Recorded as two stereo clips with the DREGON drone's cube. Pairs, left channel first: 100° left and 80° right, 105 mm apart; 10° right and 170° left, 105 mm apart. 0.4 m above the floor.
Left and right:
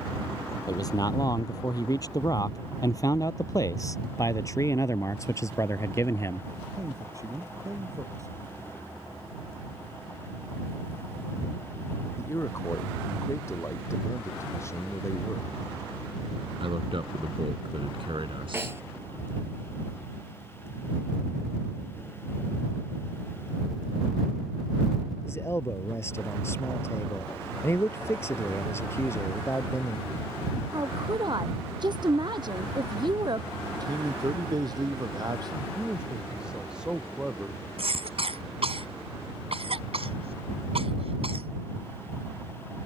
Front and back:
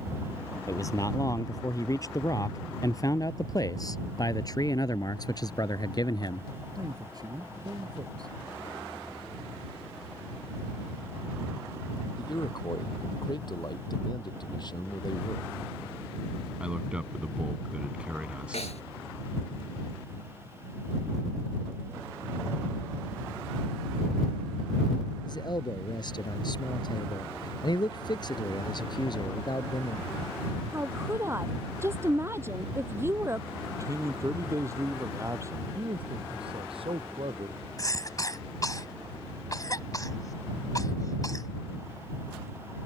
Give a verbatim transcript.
It was not long before he reached the rock and found out the place by the tree and other marks which his brother had given him. The Iroquois, in great delight, demanded to be shown where they were. I looked up at the bulk that had carried us. His elbow rested on a small table, and he looked fixedly at his accuser without bending. How could I? Just imagine if you were a... Taking thirty days leave of absence, you would think yourself so clever.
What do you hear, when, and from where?
0.7 s a man speaking: 45° left; by 6.5 s 35° left
6.8 s a man speaking: 140° right
12.2 s a man speaking: 35° left
16.6 s a man speaking: 110° right
18.5 s a snare drum: 10° right
25.2 s a man speaking: 35° left
30.7 s a woman speaking: 125° right
33.6 s a man speaking: 130° right
35.8 s a man speaking: 160° right
37.8 s a cough: 65° right